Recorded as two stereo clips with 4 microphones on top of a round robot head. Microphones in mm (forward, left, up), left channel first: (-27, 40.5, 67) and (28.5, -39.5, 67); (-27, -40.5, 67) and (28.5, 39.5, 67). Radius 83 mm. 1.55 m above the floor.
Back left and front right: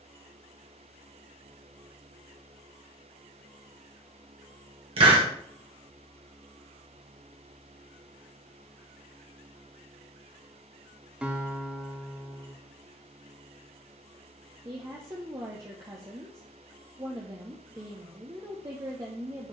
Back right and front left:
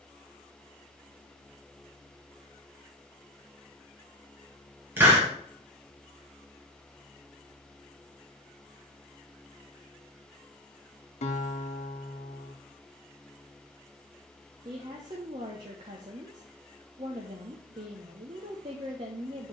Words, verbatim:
He has some larger cousins, one of them being a little bigger than Nibble.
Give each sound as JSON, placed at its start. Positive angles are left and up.
{"t": 5.0, "sound": "a hiss", "azimuth_deg": -15, "distance_m": 1.7}
{"t": 11.2, "sound": "a guitar", "azimuth_deg": -135, "distance_m": 1.0}
{"t": 14.7, "sound": "a woman speaking", "azimuth_deg": 10, "distance_m": 0.8}